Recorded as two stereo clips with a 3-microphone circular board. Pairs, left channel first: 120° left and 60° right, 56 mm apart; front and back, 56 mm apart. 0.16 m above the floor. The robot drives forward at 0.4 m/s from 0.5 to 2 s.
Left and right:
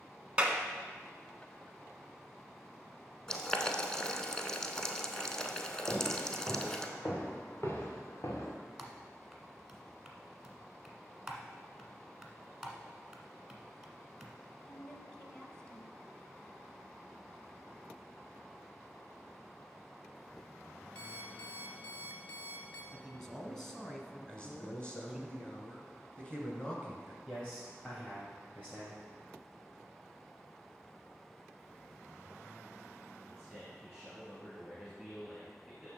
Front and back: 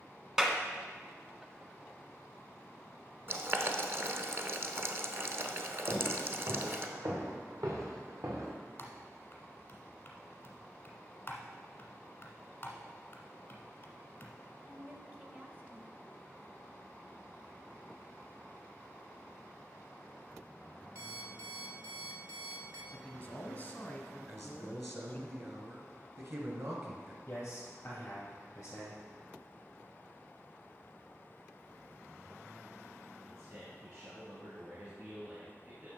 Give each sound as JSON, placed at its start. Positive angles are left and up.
{"t": 0.4, "sound": "a clap", "azimuth_deg": -110, "distance_m": 1.0}
{"t": 3.3, "sound": "boiling", "azimuth_deg": -165, "distance_m": 0.8}
{"t": 5.9, "sound": "footsteps", "azimuth_deg": -175, "distance_m": 3.5}
{"t": 8.8, "sound": "typing on a keyboard", "azimuth_deg": 30, "distance_m": 1.2}
{"t": 14.7, "sound": "a woman speaking", "azimuth_deg": 175, "distance_m": 1.1}
{"t": 20.9, "sound": "an alarm clock", "azimuth_deg": -170, "distance_m": 1.7}
{"t": 22.9, "sound": "a man speaking", "azimuth_deg": 40, "distance_m": 1.2}
{"t": 24.3, "sound": "a man speaking", "azimuth_deg": -170, "distance_m": 2.0}
{"t": 27.3, "sound": "a man speaking", "azimuth_deg": 55, "distance_m": 2.5}
{"t": 33.3, "sound": "a man speaking", "azimuth_deg": -160, "distance_m": 2.5}